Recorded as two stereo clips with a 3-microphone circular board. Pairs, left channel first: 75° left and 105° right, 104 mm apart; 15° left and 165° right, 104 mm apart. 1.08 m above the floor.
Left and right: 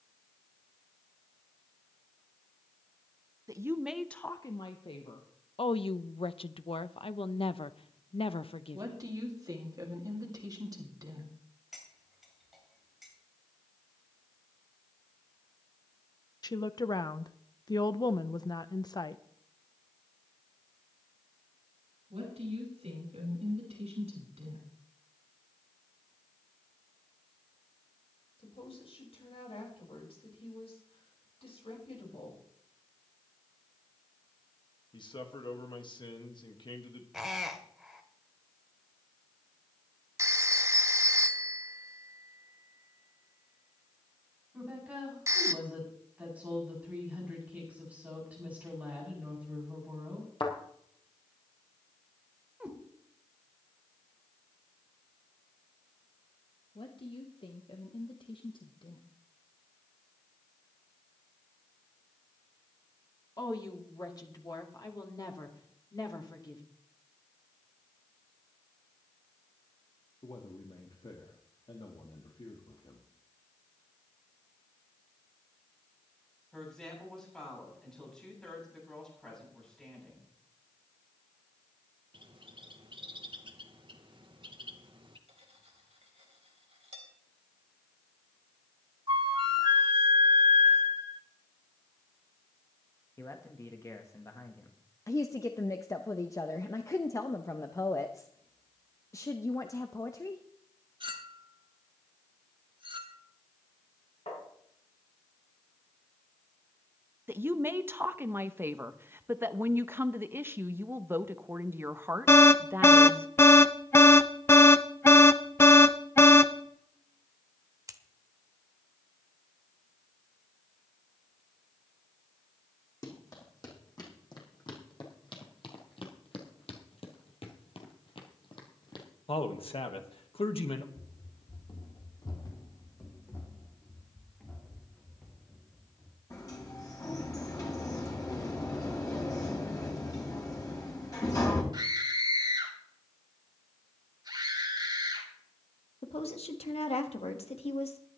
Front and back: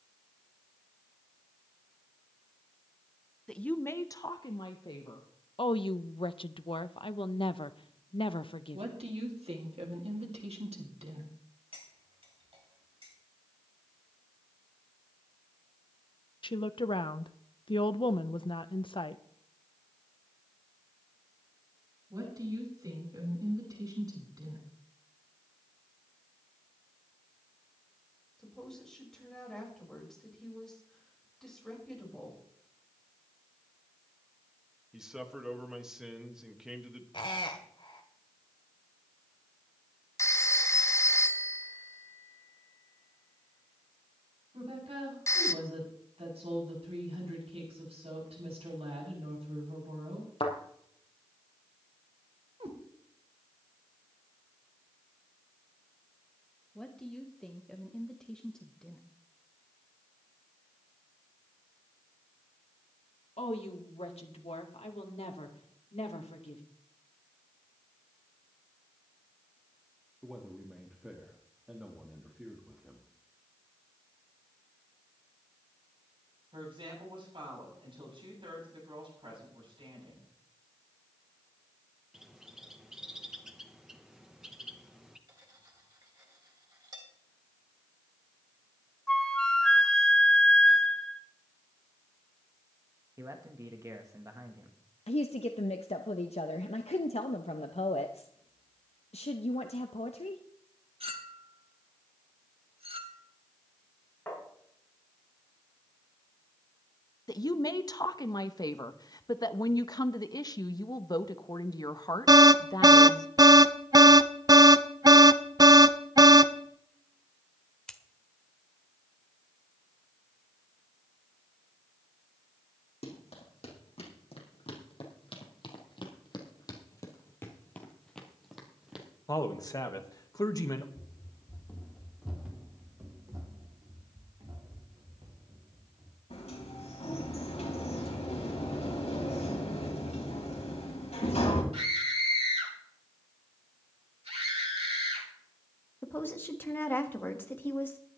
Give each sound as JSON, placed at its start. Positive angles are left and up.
{"t": 3.5, "sound": "a woman speaking", "azimuth_deg": -65, "distance_m": 0.7}
{"t": 5.6, "sound": "a woman speaking", "azimuth_deg": 50, "distance_m": 0.6}
{"t": 8.7, "sound": "a woman speaking", "azimuth_deg": -155, "distance_m": 2.5}
{"t": 11.7, "sound": "cutlery clinking", "azimuth_deg": 165, "distance_m": 3.5}
{"t": 16.4, "sound": "a woman speaking", "azimuth_deg": 35, "distance_m": 0.5}
{"t": 22.1, "sound": "a woman speaking", "azimuth_deg": -115, "distance_m": 6.0}
{"t": 28.4, "sound": "a woman speaking", "azimuth_deg": 100, "distance_m": 5.5}
{"t": 34.9, "sound": "a man speaking", "azimuth_deg": 110, "distance_m": 1.8}
{"t": 37.1, "sound": "a squeak", "azimuth_deg": -15, "distance_m": 1.6}
{"t": 40.2, "sound": "a phone ringing", "azimuth_deg": -45, "distance_m": 0.7}
{"t": 44.5, "sound": "a woman speaking", "azimuth_deg": 180, "distance_m": 8.0}
{"t": 50.4, "sound": "a thud", "azimuth_deg": 40, "distance_m": 4.0}
{"t": 52.6, "sound": "a cat meowing", "azimuth_deg": 175, "distance_m": 2.0}
{"t": 56.8, "sound": "a woman speaking", "azimuth_deg": 100, "distance_m": 1.0}
{"t": 63.4, "sound": "a woman speaking", "azimuth_deg": 25, "distance_m": 2.0}
{"t": 70.2, "sound": "a man speaking", "azimuth_deg": 115, "distance_m": 1.7}
{"t": 76.5, "sound": "a woman speaking", "azimuth_deg": 160, "distance_m": 8.5}
{"t": 82.1, "sound": "a bird", "azimuth_deg": -80, "distance_m": 1.1}
{"t": 85.3, "sound": "cutlery clinking", "azimuth_deg": -110, "distance_m": 3.5}
{"t": 89.1, "sound": "a flute", "azimuth_deg": -70, "distance_m": 2.5}
{"t": 93.2, "sound": "a man speaking", "azimuth_deg": 135, "distance_m": 1.3}
{"t": 95.1, "sound": "a woman speaking", "azimuth_deg": 15, "distance_m": 0.7}
{"t": 101.0, "sound": "a clink", "azimuth_deg": -140, "distance_m": 1.4}
{"t": 104.3, "sound": "tapping", "azimuth_deg": 90, "distance_m": 5.5}
{"t": 107.3, "sound": "a woman speaking", "azimuth_deg": -35, "distance_m": 0.7}
{"t": 112.3, "sound": "an alarm", "azimuth_deg": 140, "distance_m": 0.6}
{"t": 117.9, "sound": "scissors", "azimuth_deg": -65, "distance_m": 0.9}
{"t": 123.0, "sound": "running footsteps", "azimuth_deg": 20, "distance_m": 4.5}
{"t": 129.3, "sound": "a man speaking", "azimuth_deg": 65, "distance_m": 1.6}
{"t": 130.9, "sound": "running footsteps", "azimuth_deg": 60, "distance_m": 1.8}
{"t": 136.3, "sound": "a sliding door", "azimuth_deg": 20, "distance_m": 3.0}
{"t": 141.7, "sound": "a scream", "azimuth_deg": -150, "distance_m": 3.5}
{"t": 146.0, "sound": "a woman speaking", "azimuth_deg": 85, "distance_m": 1.6}